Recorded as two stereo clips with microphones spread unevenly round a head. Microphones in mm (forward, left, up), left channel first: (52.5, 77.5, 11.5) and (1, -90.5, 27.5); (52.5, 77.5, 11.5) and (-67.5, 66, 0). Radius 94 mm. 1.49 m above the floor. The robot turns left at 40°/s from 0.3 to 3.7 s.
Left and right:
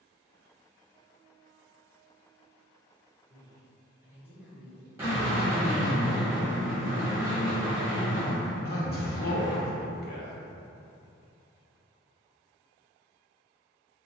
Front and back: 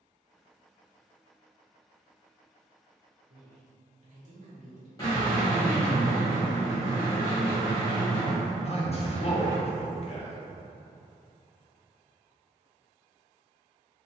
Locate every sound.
3.3 s a woman speaking: 175° right, 1.3 m; by 4.9 s 170° left, 1.3 m
5.0 s a drill: 40° right, 1.2 m
8.6 s a man speaking: 40° left, 1.0 m